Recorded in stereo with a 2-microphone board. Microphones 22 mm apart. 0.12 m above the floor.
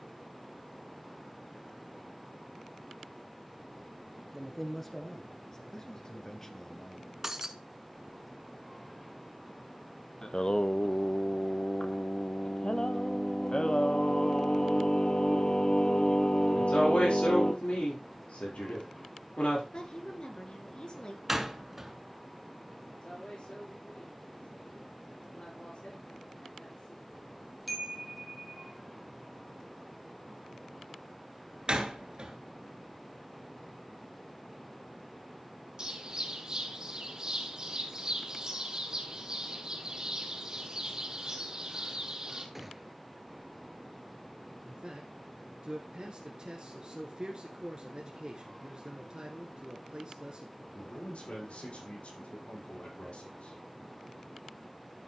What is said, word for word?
Then the thing must go on. This was conventional enough. Hello. Hello. Hello. It's always so with me, said Judith. When I. But he remembered how easily. It's always so with me. When I've lost it. To have passed the tests of so fierce a course of education gives them a title to a place less of. The woman spent six weeks with her uncle at Brussels.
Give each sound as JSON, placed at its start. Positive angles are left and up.
{"t": 4.3, "sound": "a man speaking", "side_deg": 0, "distance_m": 1.8}
{"t": 5.7, "sound": "a man speaking", "side_deg": 20, "distance_m": 1.4}
{"t": 7.2, "sound": "breaking glass", "side_deg": -20, "distance_m": 0.8}
{"t": 10.2, "sound": "singing", "side_deg": 40, "distance_m": 0.8}
{"t": 16.5, "sound": "a woman speaking", "side_deg": 75, "distance_m": 7.0}
{"t": 19.7, "sound": "a woman speaking", "side_deg": 45, "distance_m": 2.0}
{"t": 21.3, "sound": "a door slam", "side_deg": -15, "distance_m": 1.1}
{"t": 22.9, "sound": "a woman speaking", "side_deg": 50, "distance_m": 7.0}
{"t": 27.7, "sound": "a chime", "side_deg": 0, "distance_m": 2.0}
{"t": 31.7, "sound": "a door slam", "side_deg": -45, "distance_m": 1.3}
{"t": 35.8, "sound": "a bird", "side_deg": -35, "distance_m": 1.7}
{"t": 42.5, "sound": "a gunshot", "side_deg": -10, "distance_m": 1.0}
{"t": 44.6, "sound": "a man speaking", "side_deg": -40, "distance_m": 1.4}
{"t": 50.7, "sound": "a man speaking", "side_deg": 70, "distance_m": 6.5}